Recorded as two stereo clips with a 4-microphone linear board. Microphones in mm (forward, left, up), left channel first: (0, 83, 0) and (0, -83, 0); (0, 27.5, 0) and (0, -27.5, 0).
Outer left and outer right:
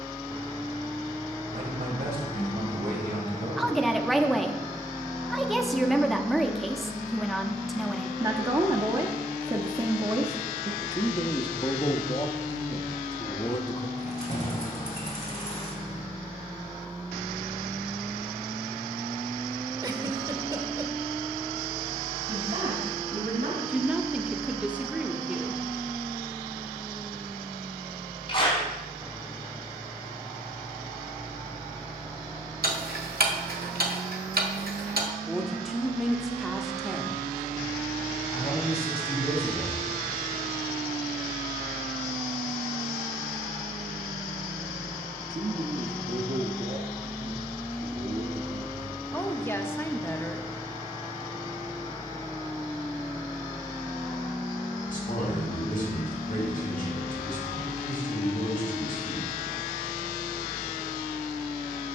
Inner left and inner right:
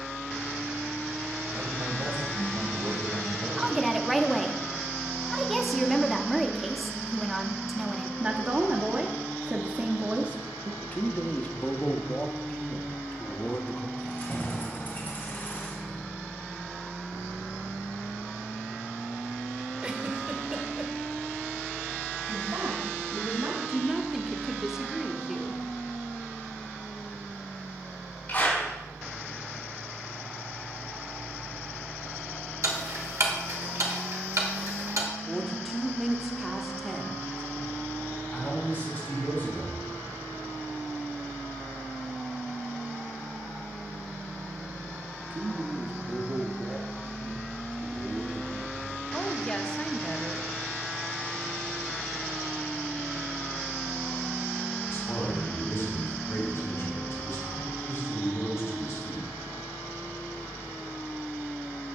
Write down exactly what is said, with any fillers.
I'll get at it right away. I guess you remember that Murray case, he went on to know in it. Not at all, my boy, said the same voice. Two days Bobo walked toward the courthouse. In fact, we would not, do not think it could disagree with you. Forty-two minutes past ten. Only sixty years ago. Oh yes, I'm better. It's hard to listen with great attention to this history words to this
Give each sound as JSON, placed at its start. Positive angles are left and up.
{"t": 1.5, "sound": "a man speaking", "side_deg": -75, "distance_m": 2.0}
{"t": 3.6, "sound": "a woman speaking", "side_deg": 0, "distance_m": 0.6}
{"t": 8.2, "sound": "a woman speaking", "side_deg": -25, "distance_m": 0.6}
{"t": 10.8, "sound": "a man speaking", "side_deg": 30, "distance_m": 0.6}
{"t": 14.0, "sound": "keys jangling", "side_deg": 40, "distance_m": 1.7}
{"t": 19.8, "sound": "a giggle", "side_deg": -25, "distance_m": 0.8}
{"t": 22.3, "sound": "a woman speaking", "side_deg": -70, "distance_m": 3.0}
{"t": 23.6, "sound": "a woman speaking", "side_deg": -10, "distance_m": 0.7}
{"t": 28.3, "sound": "a clap", "side_deg": 35, "distance_m": 3.5}
{"t": 32.6, "sound": "ticking", "side_deg": -75, "distance_m": 1.1}
{"t": 35.3, "sound": "a woman speaking", "side_deg": 0, "distance_m": 0.7}
{"t": 38.3, "sound": "a man speaking", "side_deg": 40, "distance_m": 3.5}
{"t": 45.2, "sound": "a man speaking", "side_deg": -45, "distance_m": 0.8}
{"t": 49.1, "sound": "a woman speaking", "side_deg": 15, "distance_m": 0.6}
{"t": 54.9, "sound": "a man speaking", "side_deg": 60, "distance_m": 3.5}